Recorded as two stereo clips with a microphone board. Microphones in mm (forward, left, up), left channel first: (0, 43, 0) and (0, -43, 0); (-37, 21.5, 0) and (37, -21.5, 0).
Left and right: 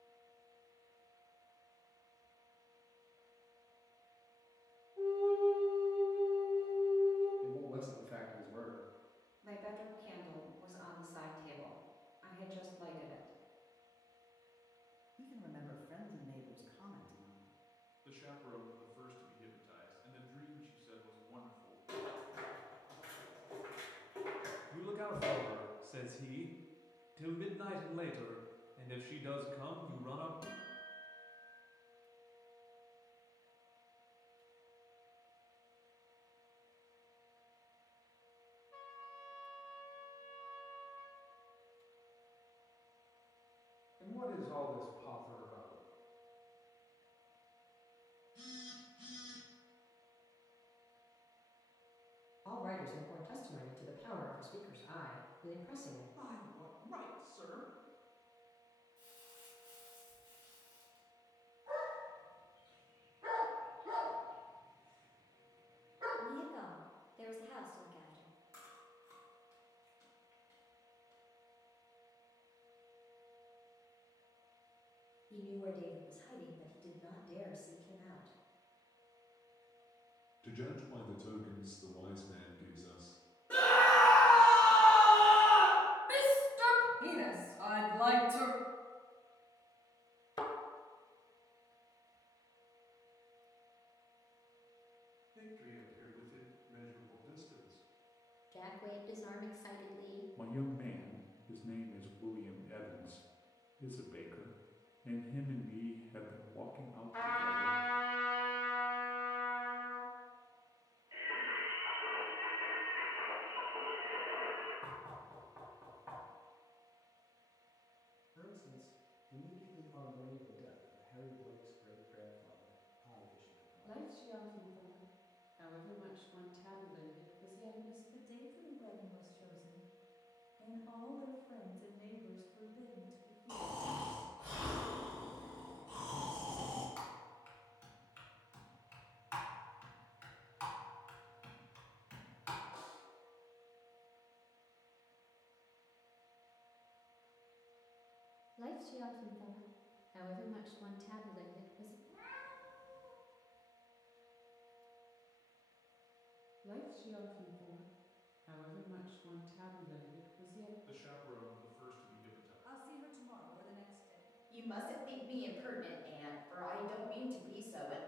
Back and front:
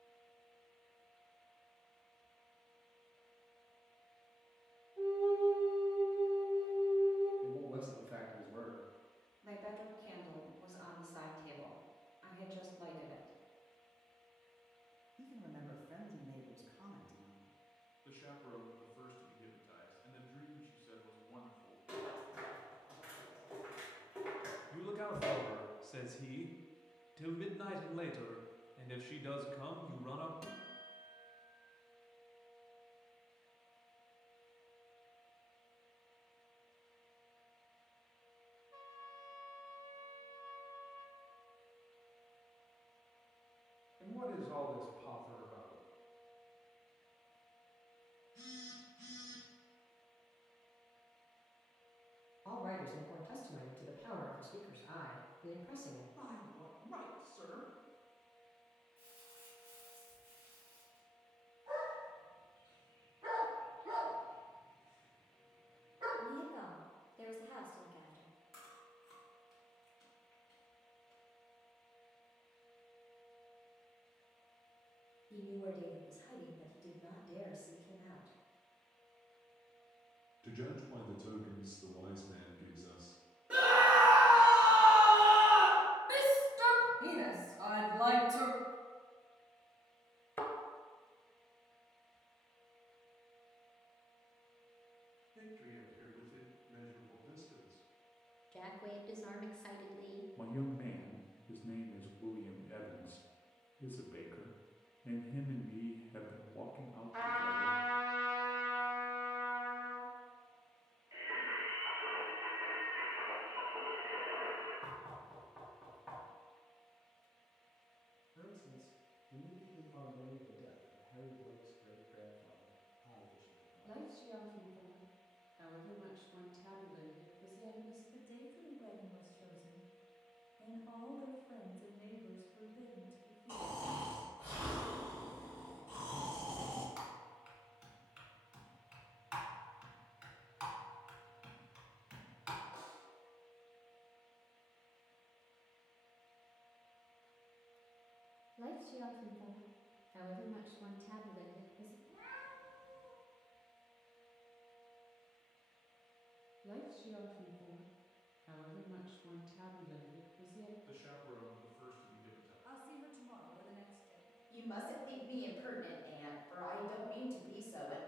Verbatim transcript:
And what was the fact of his murder? My bedroom candle was on the side table. I had just lighted it. You can remember friends and neighbors commenting on it. The chaperone was the first to be hypnotized, and the dream, she said, was wonderful. You look out for her, says he, till midnight and later, and if she does come, you run up. And what is all this pother about? All writers import testimony to the power of the speaker's eye in impressing it. By what right, sir? We have gone. There is a house to look after. He knew where David was hiding, but he did not dare seek him out. To judge by the tokens the wise man gives us. Ah! Mister Penis, I'd like to... Victory appeared within measurable distance. Jack waved his arm excitedly. One young man, his name is William Evans, is a baker, and him and me have been walking out together. For instance, immediately on the way of the death of Harry Blake's great-grandfather, Irish. Life's young people, however much one tabulated, was yet a mistake. The day for the wedding was chosen, and all their friends and neighbors forbidden to be featured. Life's young people, however much one tabulated, was Life's young people, however much one tabulated, was yet the chaperone was the first to be hypnotized. I'll see her tomorrow or the next day. You mustn't think me impertinent, Anne, for I don't mean to be so.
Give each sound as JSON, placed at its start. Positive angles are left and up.
{"t": 5.0, "sound": "a flute", "azimuth_deg": -125, "distance_m": 1.6}
{"t": 7.4, "sound": "a man speaking", "azimuth_deg": -65, "distance_m": 0.7}
{"t": 9.4, "sound": "a woman speaking", "azimuth_deg": -60, "distance_m": 1.6}
{"t": 15.2, "sound": "a man speaking", "azimuth_deg": -40, "distance_m": 0.7}
{"t": 18.1, "sound": "a man speaking", "azimuth_deg": -155, "distance_m": 0.7}
{"t": 21.9, "sound": "a rattle", "azimuth_deg": -100, "distance_m": 1.6}
{"t": 24.7, "sound": "a man speaking", "azimuth_deg": -130, "distance_m": 0.6}
{"t": 30.4, "sound": "a guitar", "azimuth_deg": 60, "distance_m": 0.8}
{"t": 38.7, "sound": "a trumpet", "azimuth_deg": 20, "distance_m": 0.9}
{"t": 44.0, "sound": "a man speaking", "azimuth_deg": 55, "distance_m": 1.0}
{"t": 48.4, "sound": "a phone buzzing", "azimuth_deg": -80, "distance_m": 1.5}
{"t": 52.5, "sound": "a man speaking", "azimuth_deg": 105, "distance_m": 1.2}
{"t": 56.2, "sound": "a woman speaking", "azimuth_deg": -135, "distance_m": 1.4}
{"t": 59.0, "sound": "crumpling", "azimuth_deg": -90, "distance_m": 1.4}
{"t": 61.7, "sound": "a dog barking", "azimuth_deg": -65, "distance_m": 1.8}
{"t": 66.2, "sound": "a woman speaking", "azimuth_deg": -45, "distance_m": 1.2}
{"t": 68.5, "sound": "chewing", "azimuth_deg": -120, "distance_m": 1.7}
{"t": 75.3, "sound": "a woman speaking", "azimuth_deg": 150, "distance_m": 1.5}
{"t": 80.4, "sound": "a man speaking", "azimuth_deg": 35, "distance_m": 0.8}
{"t": 83.5, "sound": "a scream", "azimuth_deg": 40, "distance_m": 0.6}
{"t": 86.1, "sound": "a shout", "azimuth_deg": -40, "distance_m": 0.9}
{"t": 90.4, "sound": "a thud", "azimuth_deg": 95, "distance_m": 0.8}
{"t": 95.3, "sound": "a man speaking", "azimuth_deg": -70, "distance_m": 1.1}
{"t": 98.5, "sound": "a woman speaking", "azimuth_deg": 75, "distance_m": 0.7}
{"t": 100.4, "sound": "a man speaking", "azimuth_deg": 120, "distance_m": 0.6}
{"t": 107.1, "sound": "a trumpet", "azimuth_deg": 45, "distance_m": 1.3}
{"t": 111.1, "sound": "singing", "azimuth_deg": -80, "distance_m": 1.6}
{"t": 114.8, "sound": "knocking", "azimuth_deg": -95, "distance_m": 0.7}
{"t": 118.3, "sound": "a man speaking", "azimuth_deg": 160, "distance_m": 1.5}
{"t": 123.8, "sound": "a woman speaking", "azimuth_deg": -20, "distance_m": 1.3}
{"t": 128.1, "sound": "a woman speaking", "azimuth_deg": 100, "distance_m": 0.8}
{"t": 133.5, "sound": "snoring", "azimuth_deg": -90, "distance_m": 1.5}
{"t": 137.0, "sound": "typing on a keyboard", "azimuth_deg": 45, "distance_m": 1.5}
{"t": 142.7, "sound": "a snare drum", "azimuth_deg": -145, "distance_m": 1.7}
{"t": 148.6, "sound": "a woman speaking", "azimuth_deg": 0, "distance_m": 0.8}
{"t": 152.1, "sound": "a cat meowing", "azimuth_deg": -50, "distance_m": 1.6}
{"t": 156.6, "sound": "a woman speaking", "azimuth_deg": -95, "distance_m": 0.5}
{"t": 160.9, "sound": "a man speaking", "azimuth_deg": 5, "distance_m": 1.4}
{"t": 162.6, "sound": "a woman speaking", "azimuth_deg": -70, "distance_m": 0.7}
{"t": 164.5, "sound": "a woman speaking", "azimuth_deg": -155, "distance_m": 1.3}